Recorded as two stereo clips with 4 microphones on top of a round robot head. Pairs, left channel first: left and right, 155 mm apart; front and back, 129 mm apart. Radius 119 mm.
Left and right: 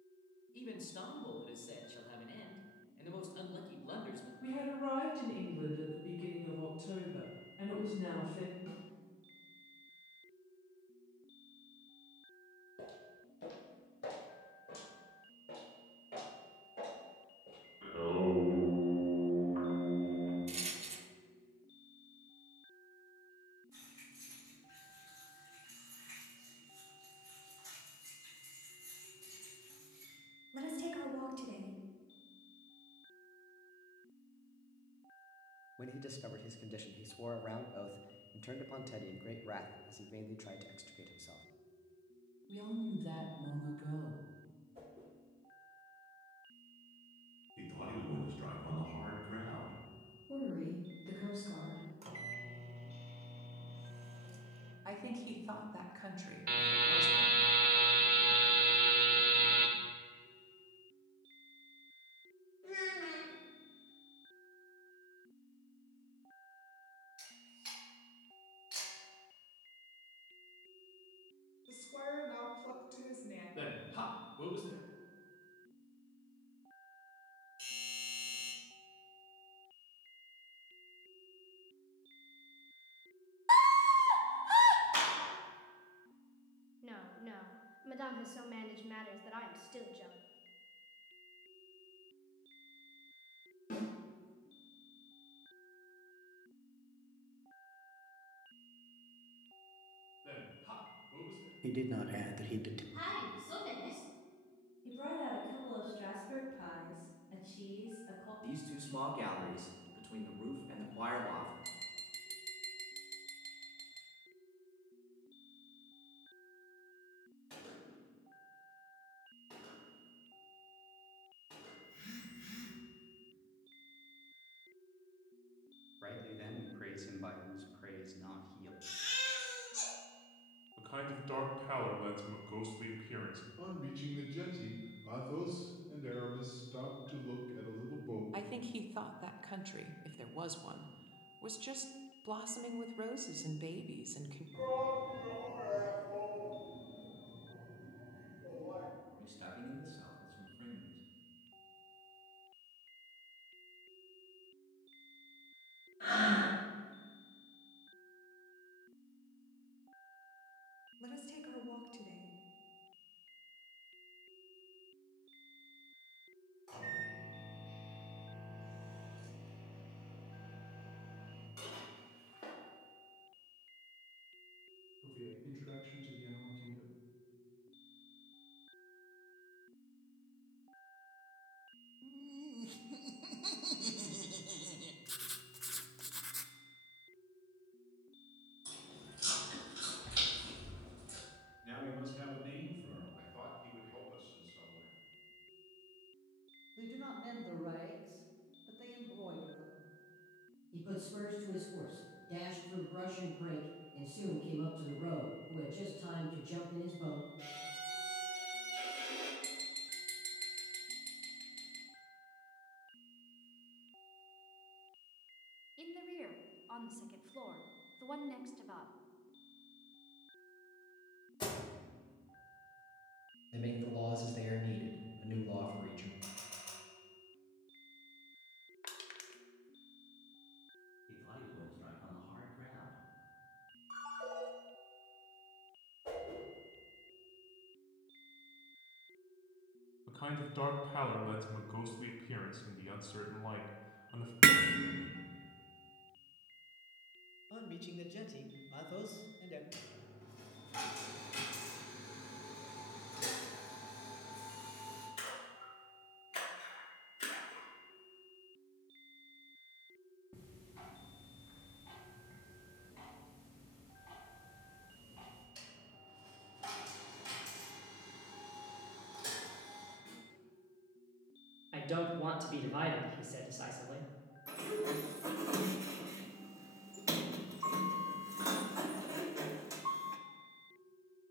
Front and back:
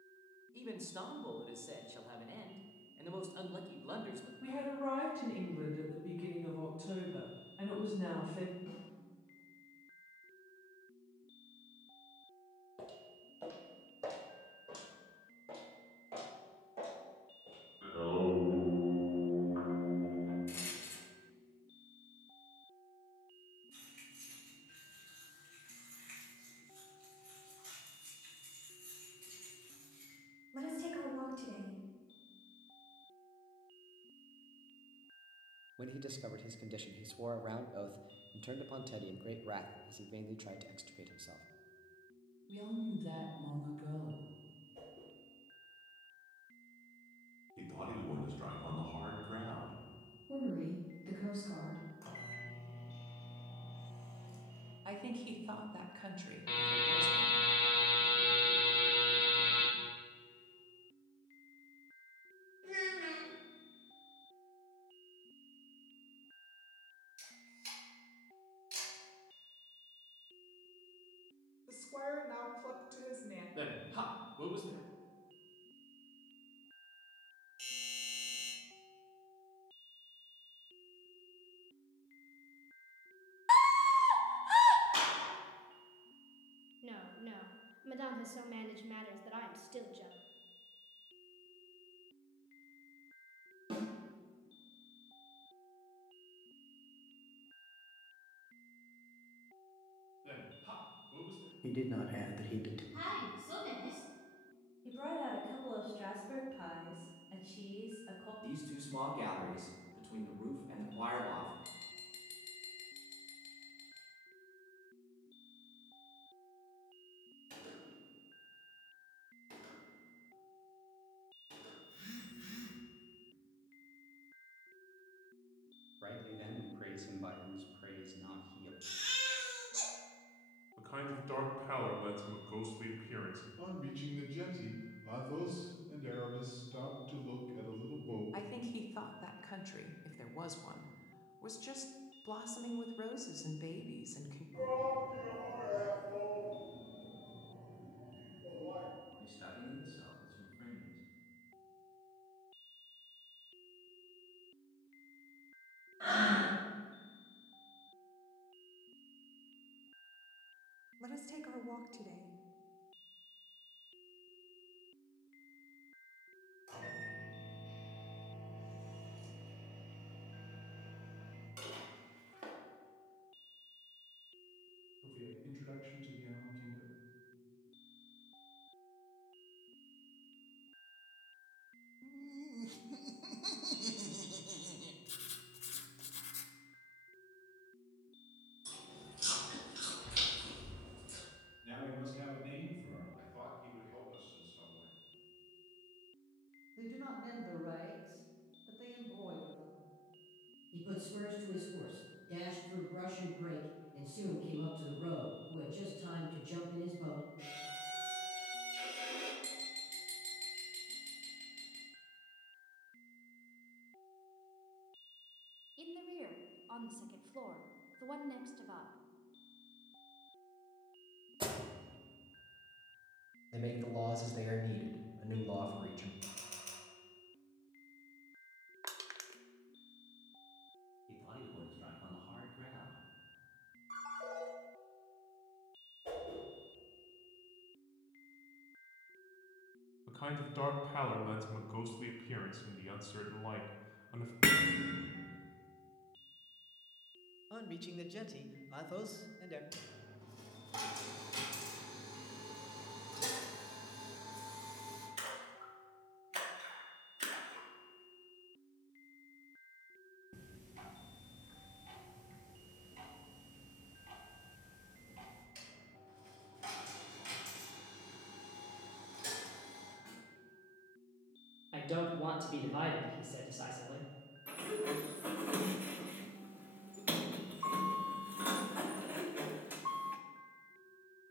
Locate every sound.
0.5 s a man speaking: 110° left, 1.1 m
4.4 s a woman speaking: 105° left, 1.8 m
8.7 s a snare drum: 85° right, 1.3 m
12.8 s footsteps: 95° left, 1.5 m; by 17.6 s 145° left, 3.5 m
17.8 s singing: 125° right, 1.7 m
20.5 s a rattle: 65° right, 0.7 m
23.7 s keys jangling: 165° right, 1.8 m
30.5 s a woman speaking: 105° right, 1.5 m
35.8 s a man speaking: 155° left, 0.5 m
42.5 s a woman speaking: 140° right, 0.9 m
44.8 s a whoosh: 145° right, 2 m
47.6 s a man speaking: 135° left, 2.5 m
50.3 s a woman speaking: 160° left, 2 m
52.0 s a microwave: 60° right, 0.9 m
54.9 s a woman speaking: 150° right, 0.9 m
56.5 s a buzzer: 65° right, 1.0 m
62.6 s a child speaking: 165° left, 1.9 m
67.2 s a camera shutter: 175° right, 2.5 m
71.7 s a woman speaking: 110° left, 1.1 m
73.5 s a man speaking: 140° left, 1.2 m
77.6 s a doorbell: 150° right, 2 m
83.5 s a scream: 95° right, 1.0 m
84.9 s a clap: 130° right, 2 m
86.8 s a woman speaking: 175° right, 0.5 m
93.7 s a snare drum: 130° left, 1.3 m
100.2 s a man speaking: 160° left, 2 m
101.6 s a man speaking: 80° right, 0.8 m
102.9 s a woman speaking: 155° left, 2 m
104.8 s a woman speaking: 100° left, 1.4 m
108.4 s a man speaking: 130° right, 1.6 m
111.6 s tapping: 30° right, 0.6 m
117.5 s a gunshot: 175° left, 2 m
121.8 s a phone buzzing: 140° left, 2.5 m
126.0 s a man speaking: straight behind, 1.2 m
128.8 s a baby crying: 140° left, 1.5 m
130.8 s a man speaking: 120° right, 1.1 m
133.6 s a man speaking: 155° right, 2.5 m
138.3 s a woman speaking: 50° right, 0.6 m
144.5 s a shout: 165° right, 2 m
149.1 s a man speaking: 50° right, 1.5 m
156.0 s breathing: 120° left, 3 m
161.0 s a woman speaking: 115° left, 0.8 m
166.7 s a microwave: straight behind, 1.9 m
171.6 s dishes clattering: 160° left, 1.5 m
175.0 s a man speaking: 160° left, 3 m
182.0 s laughter: 135° right, 0.6 m
185.1 s writing: straight ahead, 0.5 m
188.7 s chewing: 160° right, 2.5 m
191.6 s a man speaking: 130° right, 2.5 m
193.2 s a man speaking: 175° right, 2 m
196.8 s a man speaking: 140° right, 0.9 m
200.7 s a man speaking: 155° right, 1.6 m
207.4 s a violin: 155° right, 2 m
209.4 s tapping: 135° right, 1.1 m
215.8 s a woman speaking: 175° right, 0.7 m
221.4 s an alarm: 140° left, 1.0 m
223.5 s a man speaking: 115° left, 1.7 m
226.2 s a camera shutter: 170° right, 0.8 m
228.8 s crushing: 115° left, 0.6 m
231.1 s a man speaking: 145° left, 2.0 m
233.9 s a ringtone: 140° right, 0.6 m
236.1 s a whoosh: 170° right, 2.5 m
240.1 s a man speaking: 50° left, 0.8 m
244.4 s hammering: 80° right, 0.8 m
247.5 s a man speaking: 90° left, 0.8 m
249.7 s a dropped coin: 130° left, 2 m
255.2 s a splash: 150° left, 1.5 m
260.3 s ticking: 170° left, 1.2 m
265.6 s a dropped coin: 160° right, 1.5 m
270.1 s a snare drum: 115° left, 3 m
271.7 s a man speaking: 130° right, 1.4 m
274.5 s a sliding door: 125° right, 0.6 m